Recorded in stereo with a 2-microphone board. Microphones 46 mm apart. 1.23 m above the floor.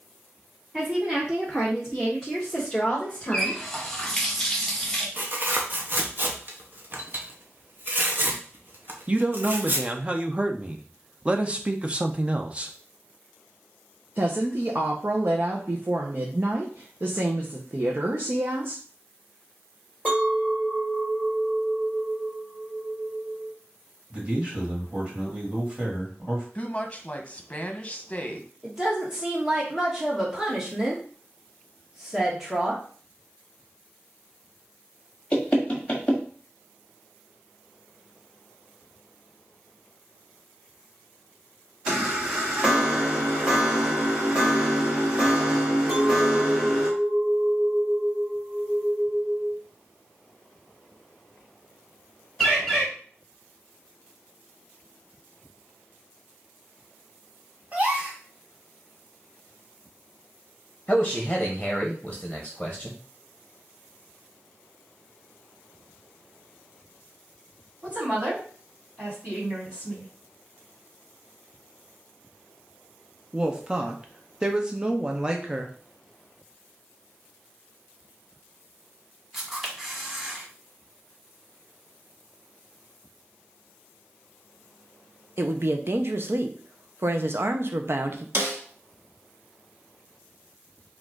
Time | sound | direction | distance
0.7 | a woman speaking | 25° right (ahead or behind) | 2 m
3.3 | a running tap | 10° left (ahead or behind) | 1.0 m
5.2 | tearing paper | 45° right (ahead or behind) | 0.8 m
9.1 | a man speaking | 25° right (ahead or behind) | 0.5 m
14.2 | a woman speaking | 45° right (ahead or behind) | 0.7 m
20.1 | a clink | 30° right (ahead or behind) | 2.5 m
24.1 | a man speaking | 20° right (ahead or behind) | 2.5 m
26.6 | a woman speaking | 25° left (ahead or behind) | 0.9 m
28.6 | a woman speaking | 5° right (ahead or behind) | 1.7 m
35.3 | knocking | 25° left (ahead or behind) | 1.6 m
41.9 | a chime | 20° right (ahead or behind) | 1.8 m
45.9 | a clink | 10° right (ahead or behind) | 2.5 m
52.4 | a bird | 5° right (ahead or behind) | 1.4 m
57.7 | a gasp | 30° right (ahead or behind) | 1.6 m
60.9 | a man speaking | 15° left (ahead or behind) | 0.9 m
67.8 | a woman speaking | 25° right (ahead or behind) | 3 m
73.3 | a woman speaking | 20° right (ahead or behind) | 0.6 m
79.3 | a camera shutter | 5° right (ahead or behind) | 1.5 m
85.4 | a woman speaking | 60° right (ahead or behind) | 0.7 m
88.3 | a snare drum | 45° right (ahead or behind) | 1.1 m